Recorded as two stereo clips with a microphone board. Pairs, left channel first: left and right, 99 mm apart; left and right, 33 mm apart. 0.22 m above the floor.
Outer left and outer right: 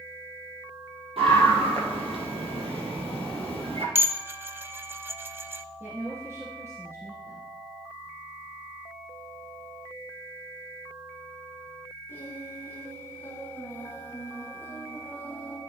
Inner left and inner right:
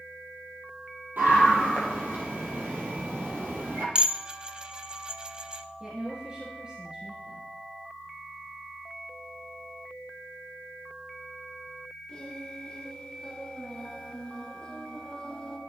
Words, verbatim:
Yet no official personage met them.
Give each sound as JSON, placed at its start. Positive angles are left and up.
{"t": 1.2, "sound": "a scream", "side_deg": -70, "distance_m": 6.0}
{"t": 4.0, "sound": "dishes clattering", "side_deg": -25, "distance_m": 0.6}
{"t": 5.8, "sound": "a woman speaking", "side_deg": -30, "distance_m": 3.5}
{"t": 12.1, "sound": "singing", "side_deg": 20, "distance_m": 2.5}